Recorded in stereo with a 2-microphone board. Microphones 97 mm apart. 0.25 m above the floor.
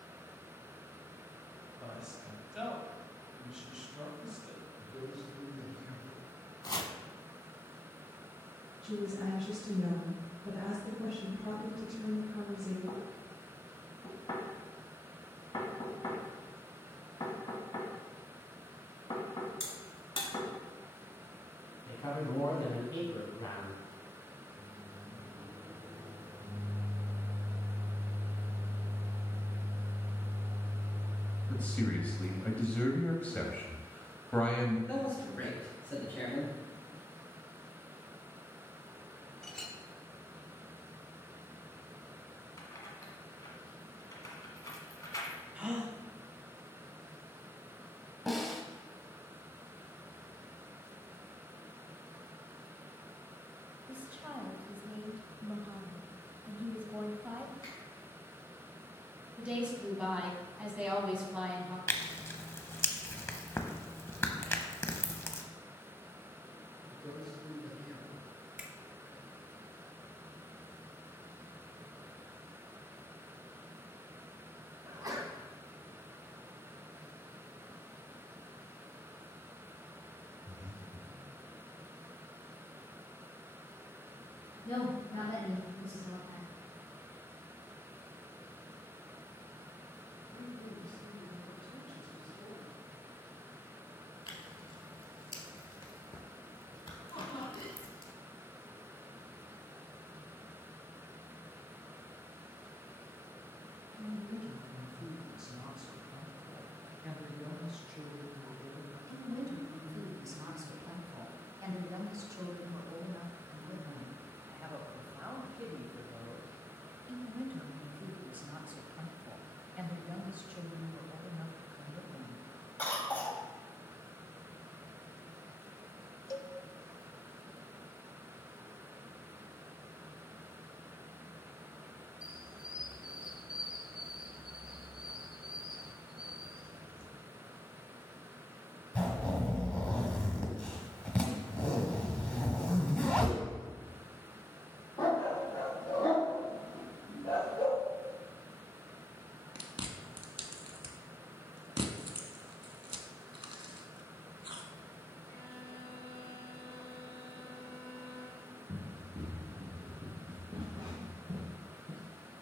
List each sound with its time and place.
1.8 s a man speaking: 10° right (ahead or behind), 1.7 m
4.8 s a man speaking: 5° right (ahead or behind), 1.4 m
6.6 s chopping: 45° left (ahead or behind), 0.6 m
8.8 s a woman speaking: 10° right (ahead or behind), 2.5 m
12.9 s knocking: 50° left (ahead or behind), 1.8 m
19.6 s a crack: 65° left (ahead or behind), 1.5 m
21.9 s a man speaking: 45° left (ahead or behind), 2 m
24.6 s a microwave: 35° right (ahead or behind), 1.5 m
31.5 s a man speaking: 15° left (ahead or behind), 0.9 m
34.9 s a man speaking: 20° left (ahead or behind), 3 m
39.4 s a clink: 5° left (ahead or behind), 1.0 m
42.6 s keys jangling: 40° left (ahead or behind), 1.5 m
45.5 s a gasp: 15° right (ahead or behind), 0.8 m
48.3 s a snare drum: centre (ahead or behind), 1.2 m
53.9 s a woman speaking: 20° right (ahead or behind), 1.0 m
57.6 s a finger snap: 40° left (ahead or behind), 2.5 m
59.4 s a woman speaking: 15° right (ahead or behind), 1.8 m
61.9 s tearing paper: 25° left (ahead or behind), 0.7 m
66.9 s a man speaking: 5° left (ahead or behind), 2.5 m
68.6 s a finger snap: 20° right (ahead or behind), 0.7 m
74.8 s a sneeze: 40° right (ahead or behind), 1.6 m
80.5 s breathing: 45° right (ahead or behind), 1.6 m
84.7 s a woman speaking: 55° left (ahead or behind), 3 m
90.1 s a woman speaking: 65° left (ahead or behind), 3 m
94.3 s tearing paper: 60° left (ahead or behind), 1.2 m
97.1 s laughter: 60° left (ahead or behind), 2.5 m
103.9 s a woman speaking: 10° right (ahead or behind), 3 m
109.1 s a woman speaking: 35° right (ahead or behind), 1.4 m
114.5 s a man speaking: 20° right (ahead or behind), 1.0 m
117.1 s a woman speaking: 20° right (ahead or behind), 1.0 m
122.8 s a cough: 20° left (ahead or behind), 1.1 m
126.3 s a cowbell: 35° left (ahead or behind), 0.5 m
132.2 s a squeak: 75° right (ahead or behind), 1.1 m
138.9 s a zipper: 15° left (ahead or behind), 1.1 m
145.0 s a dog barking: 50° left (ahead or behind), 3.5 m
149.6 s chewing: 65° right (ahead or behind), 0.7 m
155.3 s a violin: 35° left (ahead or behind), 1.3 m
158.7 s running footsteps: 70° right (ahead or behind), 3 m; by 162.1 s 20° right (ahead or behind), 1.9 m